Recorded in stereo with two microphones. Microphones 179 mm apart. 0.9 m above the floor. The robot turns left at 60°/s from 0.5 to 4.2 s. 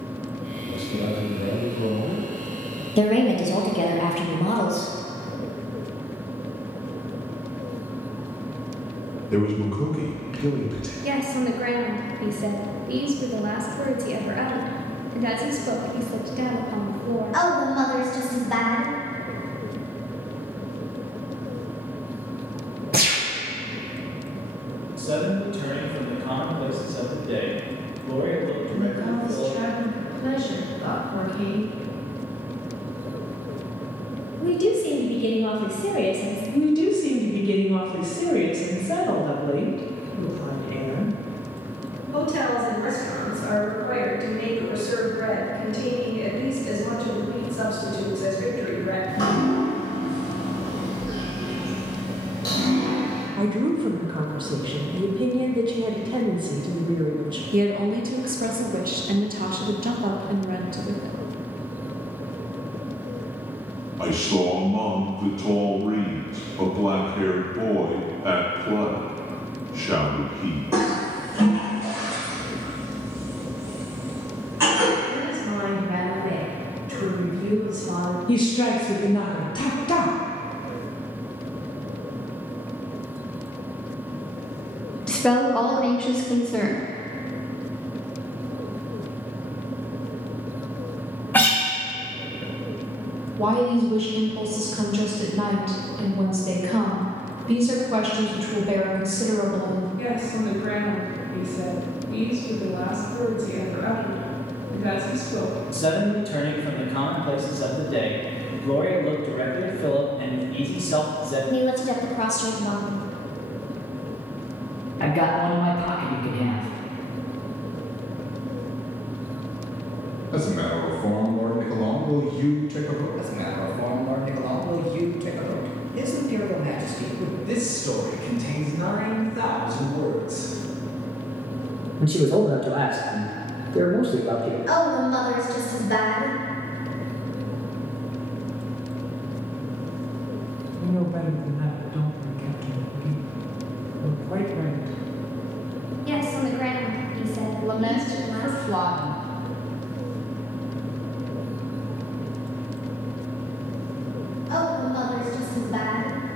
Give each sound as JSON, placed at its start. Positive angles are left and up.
{"t": 0.6, "sound": "a man speaking", "azimuth_deg": 160, "distance_m": 1.5}
{"t": 3.0, "sound": "a woman speaking", "azimuth_deg": 135, "distance_m": 0.6}
{"t": 9.3, "sound": "a man speaking", "side_deg": 5, "distance_m": 0.8}
{"t": 11.0, "sound": "a woman speaking", "side_deg": -55, "distance_m": 0.5}
{"t": 17.3, "sound": "a woman speaking", "side_deg": 0, "distance_m": 1.1}
{"t": 22.9, "sound": "a gunshot", "side_deg": -60, "distance_m": 0.6}
{"t": 25.0, "sound": "a man speaking", "side_deg": -30, "distance_m": 1.1}
{"t": 28.7, "sound": "a woman speaking", "side_deg": -65, "distance_m": 1.6}
{"t": 34.4, "sound": "a woman speaking", "side_deg": 45, "distance_m": 0.9}
{"t": 36.5, "sound": "a woman speaking", "side_deg": 25, "distance_m": 0.9}
{"t": 42.1, "sound": "a woman speaking", "side_deg": -70, "distance_m": 2.0}
{"t": 49.1, "sound": "dripping", "side_deg": 25, "distance_m": 1.2}
{"t": 53.4, "sound": "a woman speaking", "side_deg": -25, "distance_m": 0.6}
{"t": 57.5, "sound": "a woman speaking", "side_deg": -55, "distance_m": 0.5}
{"t": 64.0, "sound": "a man speaking", "side_deg": -20, "distance_m": 0.9}
{"t": 70.7, "sound": "a toilet flushing", "side_deg": -15, "distance_m": 2.0}
{"t": 75.1, "sound": "a woman speaking", "side_deg": -45, "distance_m": 1.2}
{"t": 78.3, "sound": "a woman speaking", "side_deg": 25, "distance_m": 0.6}
{"t": 85.1, "sound": "a woman speaking", "side_deg": 5, "distance_m": 0.6}
{"t": 91.3, "sound": "a guitar", "side_deg": 10, "distance_m": 0.6}
{"t": 93.4, "sound": "a woman speaking", "side_deg": -35, "distance_m": 1.1}
{"t": 100.0, "sound": "a woman speaking", "side_deg": 75, "distance_m": 0.9}
{"t": 105.7, "sound": "a man speaking", "side_deg": 30, "distance_m": 0.8}
{"t": 111.5, "sound": "a woman speaking", "side_deg": 40, "distance_m": 0.6}
{"t": 115.0, "sound": "a man speaking", "side_deg": 40, "distance_m": 0.6}
{"t": 120.3, "sound": "a man speaking", "side_deg": 25, "distance_m": 0.6}
{"t": 123.2, "sound": "a man speaking", "side_deg": -45, "distance_m": 0.7}
{"t": 127.5, "sound": "a man speaking", "side_deg": -70, "distance_m": 1.3}
{"t": 132.0, "sound": "a man speaking", "side_deg": -30, "distance_m": 0.8}
{"t": 134.7, "sound": "a woman speaking", "side_deg": 70, "distance_m": 0.9}
{"t": 140.8, "sound": "a woman speaking", "side_deg": -15, "distance_m": 0.9}
{"t": 146.1, "sound": "a woman speaking", "side_deg": 0, "distance_m": 1.0}
{"t": 147.6, "sound": "a woman speaking", "side_deg": -15, "distance_m": 0.5}
{"t": 154.5, "sound": "a woman speaking", "side_deg": 30, "distance_m": 1.8}